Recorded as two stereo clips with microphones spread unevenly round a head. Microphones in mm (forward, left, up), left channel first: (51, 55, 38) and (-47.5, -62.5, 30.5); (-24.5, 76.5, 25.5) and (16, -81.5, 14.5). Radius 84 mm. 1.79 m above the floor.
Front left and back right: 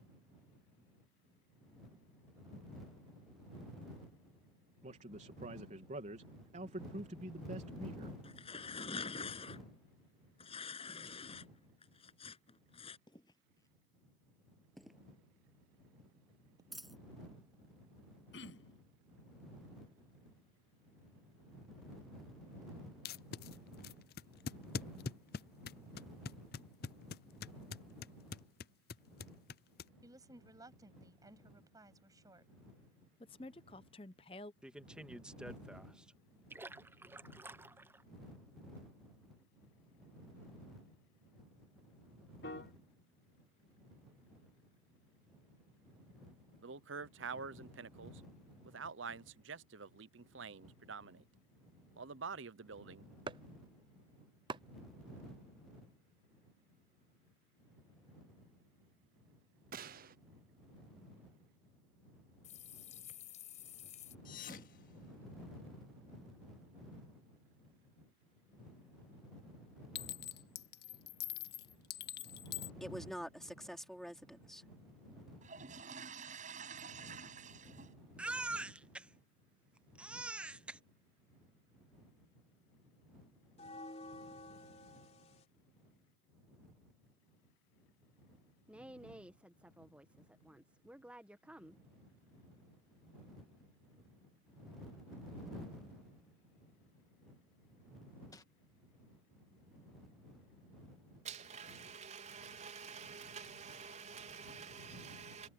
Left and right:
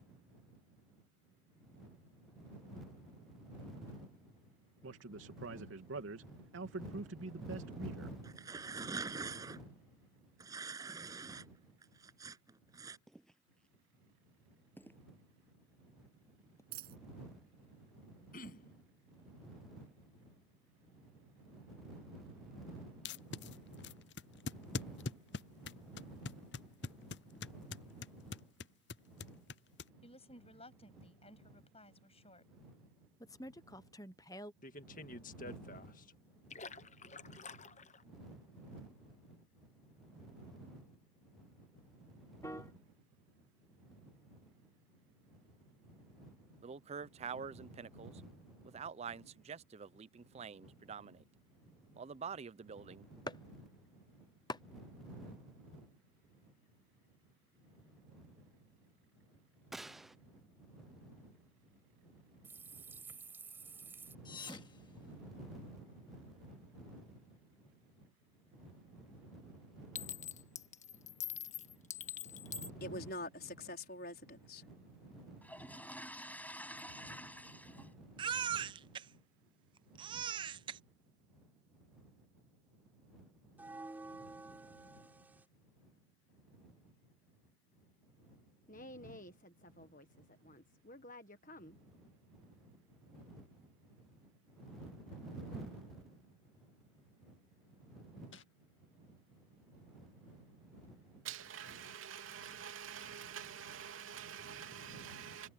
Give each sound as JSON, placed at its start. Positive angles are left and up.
{"t": 4.8, "sound": "a man speaking", "azimuth_deg": -85}
{"t": 8.2, "sound": "tearing paper", "azimuth_deg": -5}
{"t": 13.1, "sound": "footsteps", "azimuth_deg": 25}
{"t": 16.7, "sound": "a dropped coin", "azimuth_deg": -40}
{"t": 18.3, "sound": "throat clearing", "azimuth_deg": 65}
{"t": 23.1, "sound": "tape being pulled", "azimuth_deg": 80}
{"t": 30.0, "sound": "a woman speaking", "azimuth_deg": 160}
{"t": 33.2, "sound": "a woman speaking", "azimuth_deg": 60}
{"t": 34.6, "sound": "a man speaking", "azimuth_deg": 145}
{"t": 36.5, "sound": "a splash", "azimuth_deg": 155}
{"t": 42.4, "sound": "a piano", "azimuth_deg": 30}
{"t": 46.6, "sound": "a man speaking", "azimuth_deg": -130}
{"t": 53.3, "sound": "chopping", "azimuth_deg": 170}
{"t": 59.7, "sound": "a gunshot", "azimuth_deg": -165}
{"t": 62.4, "sound": "a running tap", "azimuth_deg": 5}
{"t": 64.2, "sound": "a thud", "azimuth_deg": 50}
{"t": 70.0, "sound": "a clink", "azimuth_deg": 65}
{"t": 72.8, "sound": "a woman speaking", "azimuth_deg": 140}
{"t": 75.4, "sound": "a toilet flushing", "azimuth_deg": -175}
{"t": 78.2, "sound": "a baby crying", "azimuth_deg": -50}
{"t": 83.6, "sound": "a bell", "azimuth_deg": 5}
{"t": 88.7, "sound": "a woman speaking", "azimuth_deg": 145}
{"t": 98.3, "sound": "crumpling", "azimuth_deg": 120}
{"t": 101.2, "sound": "a blender", "azimuth_deg": -80}